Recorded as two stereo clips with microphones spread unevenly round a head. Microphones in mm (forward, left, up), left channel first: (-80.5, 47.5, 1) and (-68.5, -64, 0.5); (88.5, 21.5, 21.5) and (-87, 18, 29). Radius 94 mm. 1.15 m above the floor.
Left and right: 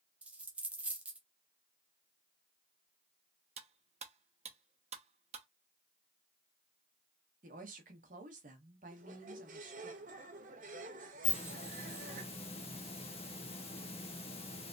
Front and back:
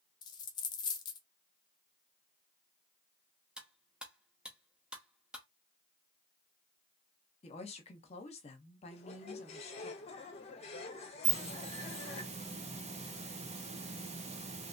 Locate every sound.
0.2 s a dropped coin: 20° right, 0.7 m
3.6 s cutlery clinking: 95° right, 0.7 m
7.4 s a woman speaking: 55° right, 0.9 m
8.9 s a squeak: 60° right, 0.7 m
11.2 s a hiss: 125° left, 1.1 m